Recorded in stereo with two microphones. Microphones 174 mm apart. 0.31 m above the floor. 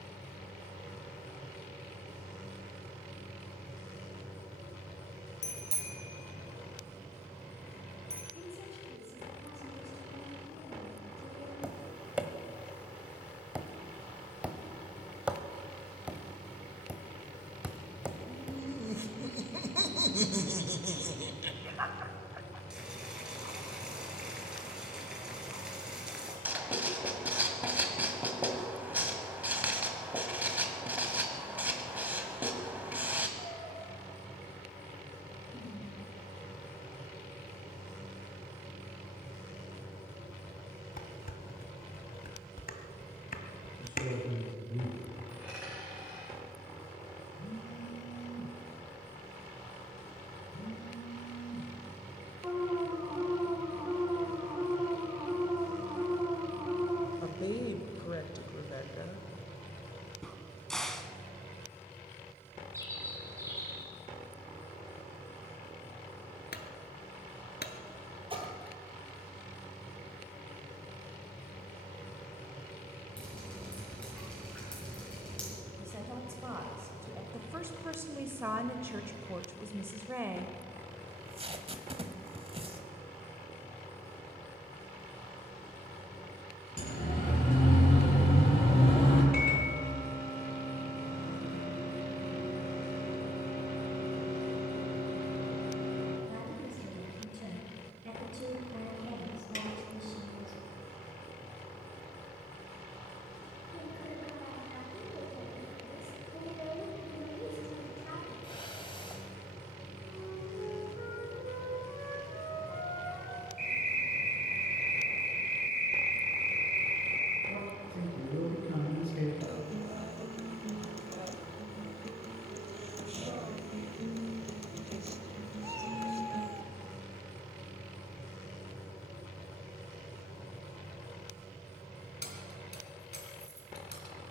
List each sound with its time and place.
5.4 s a bicycle bell: 40° right (ahead or behind), 2.5 m; by 8.2 s 5° left (ahead or behind), 2.0 m
8.3 s a woman speaking: 40° right (ahead or behind), 6.5 m
11.6 s tapping: 5° right (ahead or behind), 1.1 m
18.3 s laughter: 15° right (ahead or behind), 1.1 m
22.7 s boiling: 5° right (ahead or behind), 3 m
26.4 s writing: 10° right (ahead or behind), 1.4 m
33.4 s a cat meowing: 25° left (ahead or behind), 4.5 m
35.5 s a whoosh: 20° right (ahead or behind), 6.5 m
41.0 s dishes clattering: 55° left (ahead or behind), 1.3 m
43.8 s a man speaking: 25° right (ahead or behind), 4 m
45.3 s a dropped coin: 10° right (ahead or behind), 8 m
47.4 s a phone buzzing: 50° left (ahead or behind), 3 m
52.4 s an alarm: 20° right (ahead or behind), 3 m
57.2 s a woman speaking: 25° left (ahead or behind), 0.9 m
60.2 s a crack: 5° left (ahead or behind), 1.1 m
62.7 s a bird: 15° right (ahead or behind), 3 m
66.5 s a clunk: 70° left (ahead or behind), 1.2 m
68.3 s a splash: 30° right (ahead or behind), 1.6 m
73.2 s dripping: 5° left (ahead or behind), 5.5 m
75.8 s a woman speaking: 15° right (ahead or behind), 1.7 m
77.3 s a woman speaking: 15° right (ahead or behind), 0.9 m
81.1 s tape being pulled: 35° right (ahead or behind), 1.2 m
86.8 s a siren: 55° left (ahead or behind), 7.5 m; by 89.2 s 35° left (ahead or behind), 7 m
89.3 s a microwave: 70° left (ahead or behind), 3 m
96.3 s a woman speaking: 45° right (ahead or behind), 5.5 m
99.5 s a snare drum: 50° left (ahead or behind), 1.5 m
103.7 s a woman speaking: 15° left (ahead or behind), 6.5 m
108.4 s a whoosh: 30° left (ahead or behind), 1.5 m
110.0 s a flute: 45° right (ahead or behind), 8 m
113.6 s an alarm: centre (ahead or behind), 5.5 m
117.5 s a man speaking: 70° right (ahead or behind), 5.5 m
119.4 s a guitar: 35° right (ahead or behind), 0.6 m
125.6 s a cat meowing: 20° right (ahead or behind), 1.1 m
132.2 s keys jangling: 70° left (ahead or behind), 2.5 m